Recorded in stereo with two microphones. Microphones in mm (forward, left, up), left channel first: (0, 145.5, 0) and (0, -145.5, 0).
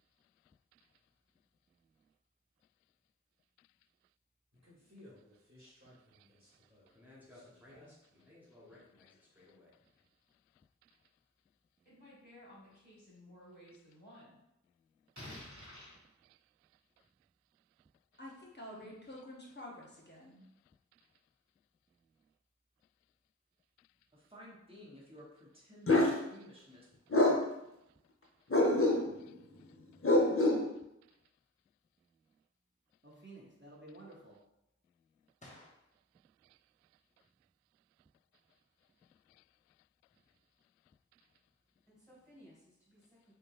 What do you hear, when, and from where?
4.5 s a man speaking: 65° right (ahead or behind), 1.2 m; by 7.9 s 10° left (ahead or behind), 1.8 m
6.9 s a man speaking: 5° right (ahead or behind), 1.3 m
11.8 s a woman speaking: 35° left (ahead or behind), 2 m
15.2 s an explosion: 70° right (ahead or behind), 1.4 m
18.2 s a woman speaking: 35° left (ahead or behind), 0.8 m
24.1 s a woman speaking: 20° right (ahead or behind), 1.0 m
25.9 s a dog barking: 45° left (ahead or behind), 0.7 m
33.0 s a man speaking: 40° right (ahead or behind), 0.9 m
35.4 s a gunshot: 25° left (ahead or behind), 0.9 m
41.9 s a woman speaking: 10° left (ahead or behind), 1.8 m